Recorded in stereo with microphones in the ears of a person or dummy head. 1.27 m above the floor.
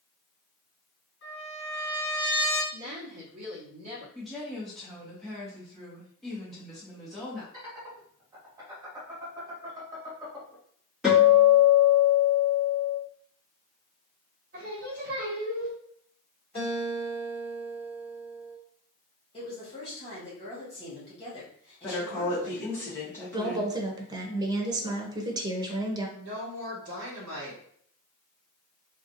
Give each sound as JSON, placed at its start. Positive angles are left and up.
{"t": 1.2, "sound": "a trumpet", "side_deg": 55, "distance_m": 1.4}
{"t": 2.7, "sound": "a woman speaking", "side_deg": -40, "distance_m": 1.0}
{"t": 4.2, "sound": "a woman speaking", "side_deg": 5, "distance_m": 1.4}
{"t": 7.5, "sound": "laughter", "side_deg": -20, "distance_m": 1.8}
{"t": 11.0, "sound": "a guitar", "side_deg": 0, "distance_m": 1.6}
{"t": 14.5, "sound": "singing", "side_deg": -45, "distance_m": 1.3}
{"t": 16.6, "sound": "a guitar", "side_deg": 30, "distance_m": 1.3}
{"t": 19.3, "sound": "a woman speaking", "side_deg": 35, "distance_m": 2.0}
{"t": 21.8, "sound": "a woman speaking", "side_deg": 15, "distance_m": 1.3}
{"t": 23.3, "sound": "a woman speaking", "side_deg": -20, "distance_m": 0.6}
{"t": 26.2, "sound": "a woman speaking", "side_deg": -75, "distance_m": 1.1}